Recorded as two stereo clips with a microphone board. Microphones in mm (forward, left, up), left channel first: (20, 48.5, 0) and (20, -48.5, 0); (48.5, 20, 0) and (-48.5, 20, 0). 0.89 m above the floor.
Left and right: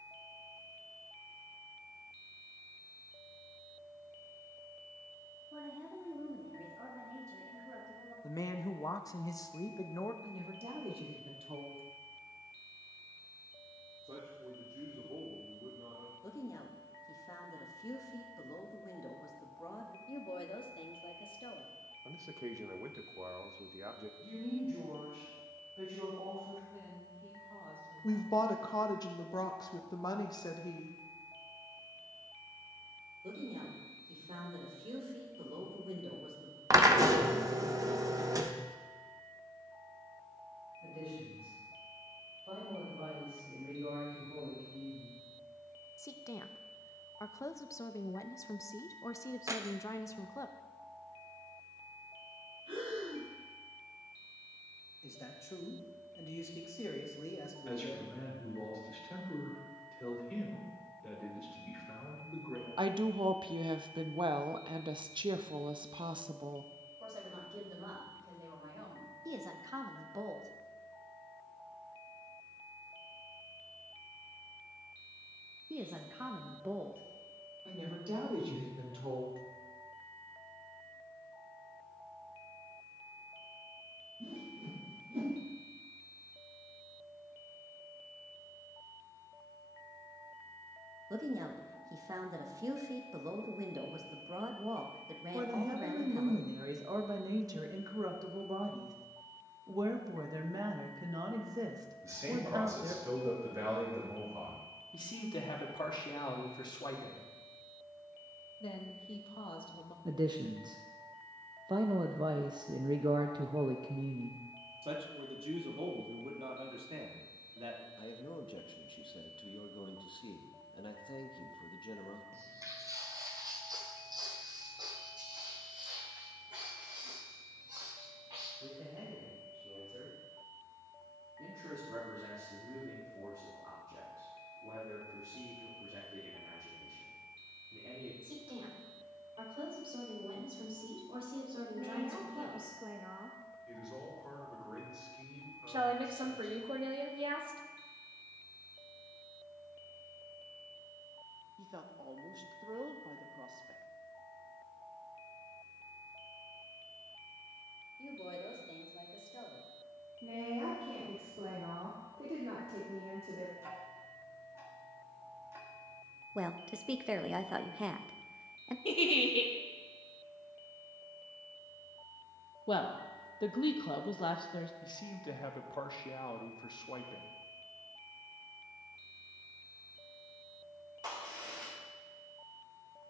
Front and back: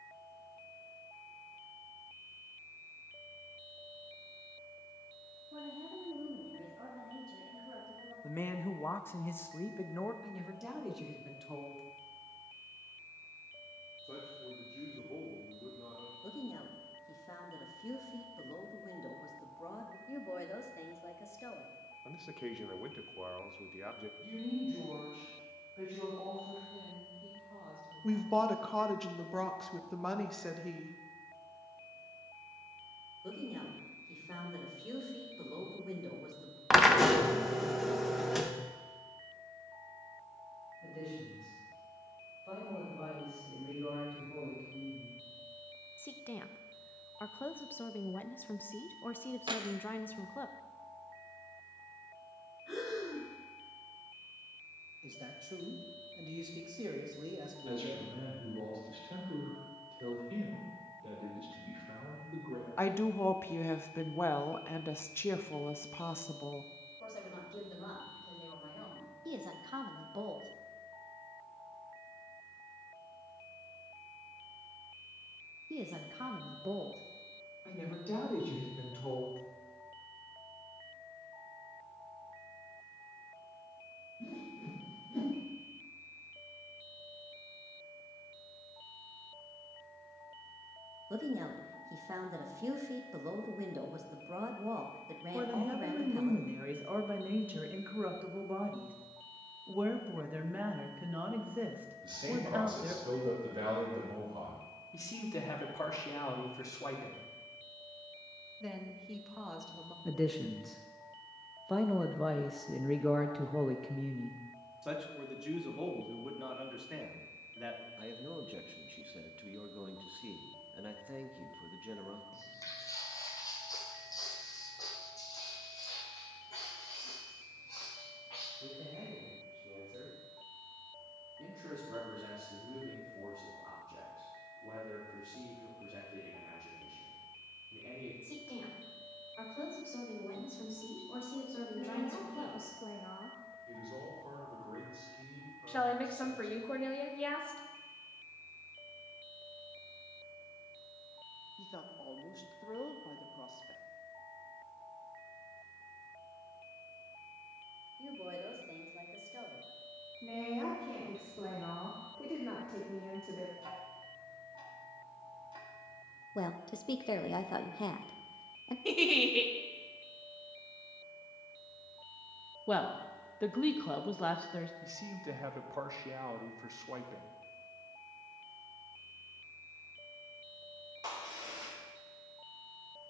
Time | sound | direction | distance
5.5 | a woman speaking | 170° right | 1.6 m
8.2 | a man speaking | 55° left | 0.6 m
10.2 | a woman speaking | 95° right | 1.7 m
14.0 | a man speaking | 60° right | 1.9 m
16.2 | a woman speaking | 45° left | 1.4 m
20.1 | a woman speaking | 60° left | 1.2 m
22.1 | a man speaking | 95° right | 0.9 m
24.2 | a woman speaking | 110° right | 4 m
26.7 | a woman speaking | 160° right | 3.5 m
28.0 | a woman speaking | 85° left | 0.9 m
33.2 | a woman speaking | 85° right | 3 m
36.7 | a drill | 95° right | 0.9 m
40.8 | a man speaking | 85° right | 4.5 m
46.0 | a woman speaking | 60° left | 0.5 m
49.5 | keys jangling | 145° right | 0.6 m
52.7 | breathing | 95° right | 3 m
55.0 | a man speaking | 145° left | 1.5 m
57.6 | a man speaking | 175° left | 3 m
62.8 | a woman speaking | 60° right | 0.6 m
67.0 | a woman speaking | 45° right | 3.5 m
69.2 | a woman speaking | 140° right | 1.0 m
75.7 | a woman speaking | 150° right | 0.7 m
77.7 | a woman speaking | 70° right | 3 m
84.2 | a whoosh | 80° right | 4 m
91.1 | a woman speaking | 130° right | 1.2 m
95.3 | a woman speaking | 115° right | 1.1 m
102.0 | a man speaking | 145° right | 3.5 m
104.9 | a man speaking | 50° left | 1.7 m
108.6 | a woman speaking | 90° left | 1.1 m
110.0 | a man speaking | 90° right | 0.6 m
114.8 | a man speaking | 95° right | 1.8 m
118.0 | a man speaking | 110° left | 0.9 m
122.3 | footsteps | 40° right | 1.1 m
128.6 | a man speaking | 125° right | 3.5 m
131.4 | a man speaking | 135° right | 2.0 m
138.2 | a woman speaking | 65° right | 4 m
141.8 | a woman speaking | 25° right | 0.9 m
143.7 | a man speaking | 175° right | 4 m
145.7 | a woman speaking | 75° right | 1.7 m
151.6 | a woman speaking | 45° right | 1.0 m
158.0 | a woman speaking | 120° left | 1.9 m
160.2 | a woman speaking | 80° right | 1.9 m
163.6 | ticking | 150° right | 1.9 m
166.3 | a woman speaking | 15° right | 0.6 m
168.8 | a giggle | 90° left | 1.1 m
172.7 | a woman speaking | 75° left | 0.6 m
174.8 | a man speaking | 130° left | 0.9 m
181.0 | a crack | 130° right | 4 m